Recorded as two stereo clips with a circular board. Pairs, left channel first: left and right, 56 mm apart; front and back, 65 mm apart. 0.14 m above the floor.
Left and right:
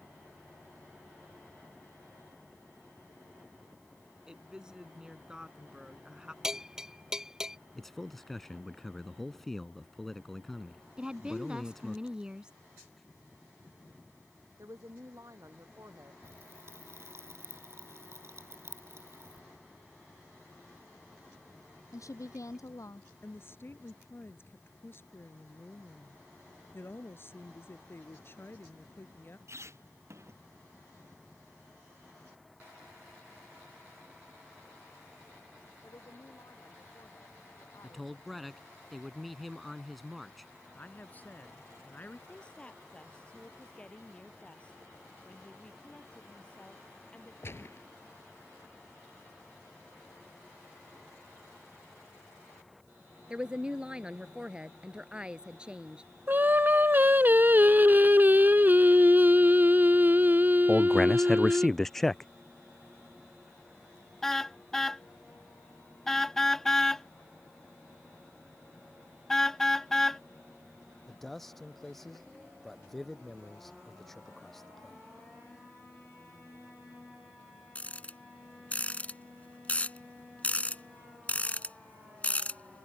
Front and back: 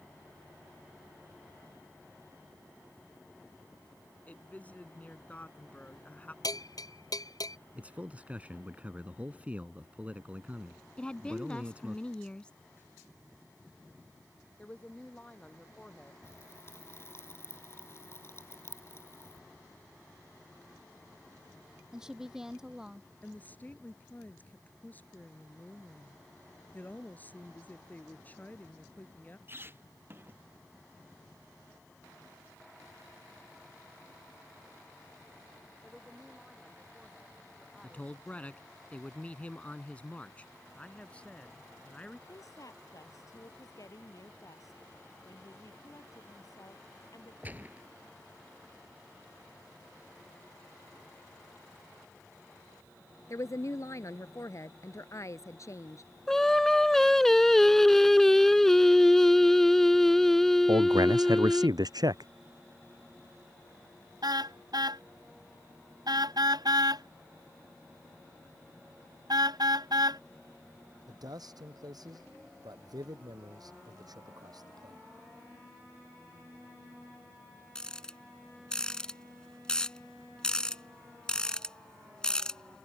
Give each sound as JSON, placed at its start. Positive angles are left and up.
{"t": 4.3, "sound": "a woman speaking", "azimuth_deg": -30}
{"t": 6.4, "sound": "a bell", "azimuth_deg": -10}
{"t": 7.8, "sound": "a man speaking", "azimuth_deg": 165}
{"t": 11.0, "sound": "a woman speaking", "azimuth_deg": -45}
{"t": 14.6, "sound": "a woman speaking", "azimuth_deg": -70}
{"t": 16.2, "sound": "a pop", "azimuth_deg": -50}
{"t": 21.9, "sound": "a woman speaking", "azimuth_deg": 100}
{"t": 23.2, "sound": "a woman speaking", "azimuth_deg": 60}
{"t": 29.5, "sound": "a squeak", "azimuth_deg": -125}
{"t": 35.8, "sound": "a woman speaking", "azimuth_deg": 95}
{"t": 37.8, "sound": "a man speaking", "azimuth_deg": 0}
{"t": 40.8, "sound": "a man speaking", "azimuth_deg": 60}
{"t": 42.3, "sound": "a woman speaking", "azimuth_deg": 20}
{"t": 47.4, "sound": "a gunshot", "azimuth_deg": 120}
{"t": 53.3, "sound": "a woman speaking", "azimuth_deg": -20}
{"t": 56.3, "sound": "singing", "azimuth_deg": -80}
{"t": 60.7, "sound": "a man speaking", "azimuth_deg": 175}
{"t": 64.2, "sound": "a car horn", "azimuth_deg": 170}
{"t": 71.1, "sound": "a man speaking", "azimuth_deg": 175}
{"t": 77.8, "sound": "a rattle", "azimuth_deg": 65}